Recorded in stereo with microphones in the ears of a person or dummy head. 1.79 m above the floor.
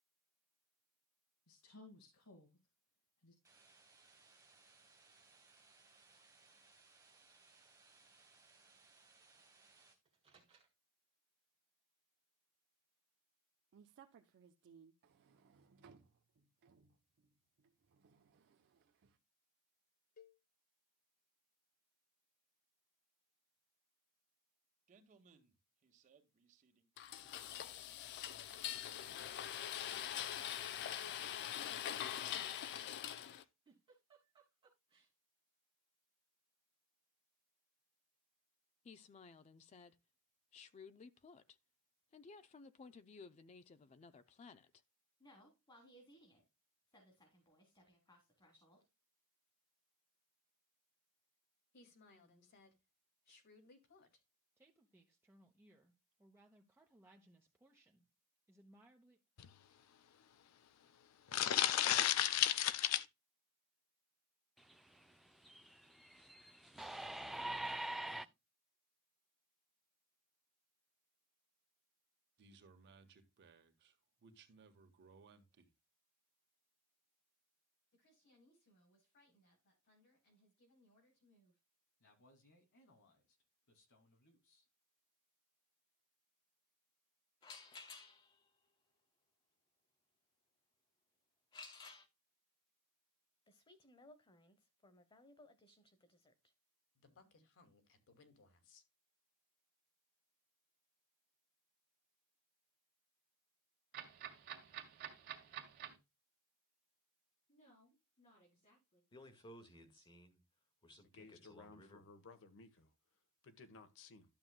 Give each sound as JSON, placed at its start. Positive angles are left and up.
{"t": 1.5, "sound": "a woman speaking", "side_deg": 80, "distance_m": 2.5}
{"t": 3.5, "sound": "a hiss", "side_deg": -20, "distance_m": 1.6}
{"t": 10.1, "sound": "a microwave", "side_deg": -30, "distance_m": 2.0}
{"t": 13.7, "sound": "a woman speaking", "side_deg": -55, "distance_m": 0.8}
{"t": 15.0, "sound": "a sliding door", "side_deg": -55, "distance_m": 1.0}
{"t": 20.2, "sound": "a cowbell", "side_deg": 40, "distance_m": 0.8}
{"t": 24.9, "sound": "a man speaking", "side_deg": -40, "distance_m": 2.0}
{"t": 27.0, "sound": "frying", "side_deg": 60, "distance_m": 0.8}
{"t": 33.6, "sound": "a giggle", "side_deg": -30, "distance_m": 3.0}
{"t": 38.9, "sound": "a woman speaking", "side_deg": 35, "distance_m": 0.6}
{"t": 45.2, "sound": "a woman speaking", "side_deg": 20, "distance_m": 3.5}
{"t": 51.7, "sound": "a woman speaking", "side_deg": 50, "distance_m": 2.5}
{"t": 54.6, "sound": "a woman speaking", "side_deg": -15, "distance_m": 1.1}
{"t": 59.4, "sound": "crumpling", "side_deg": 80, "distance_m": 0.6}
{"t": 64.6, "sound": "a bird", "side_deg": -5, "distance_m": 0.7}
{"t": 66.8, "sound": "a shout", "side_deg": -5, "distance_m": 0.6}
{"t": 72.4, "sound": "a man speaking", "side_deg": -60, "distance_m": 1.8}
{"t": 77.9, "sound": "a woman speaking", "side_deg": 55, "distance_m": 10.0}
{"t": 82.0, "sound": "a man speaking", "side_deg": 60, "distance_m": 3.0}
{"t": 87.4, "sound": "a rattle", "side_deg": 25, "distance_m": 1.2}
{"t": 93.5, "sound": "a woman speaking", "side_deg": 25, "distance_m": 1.2}
{"t": 97.0, "sound": "a man speaking", "side_deg": 70, "distance_m": 2.5}
{"t": 103.9, "sound": "ticking", "side_deg": -50, "distance_m": 2.0}
{"t": 107.5, "sound": "a woman speaking", "side_deg": 35, "distance_m": 5.0}
{"t": 109.1, "sound": "a man speaking", "side_deg": 20, "distance_m": 1.9}
{"t": 111.0, "sound": "a man speaking", "side_deg": 70, "distance_m": 1.4}